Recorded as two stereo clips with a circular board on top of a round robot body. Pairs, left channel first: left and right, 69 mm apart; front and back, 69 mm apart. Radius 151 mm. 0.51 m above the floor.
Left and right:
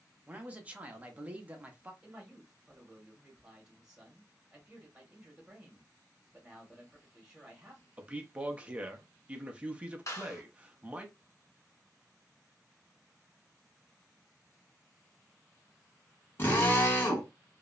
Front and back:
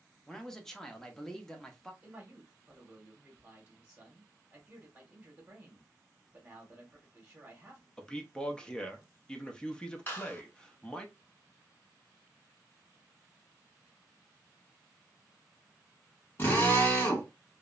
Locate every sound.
0.3 s a man speaking: 70° right, 0.8 m
2.0 s a man speaking: 145° right, 1.3 m
8.0 s a man speaking: 55° right, 0.7 m
10.1 s a clap: 60° left, 1.5 m
16.4 s a drill: 45° left, 1.7 m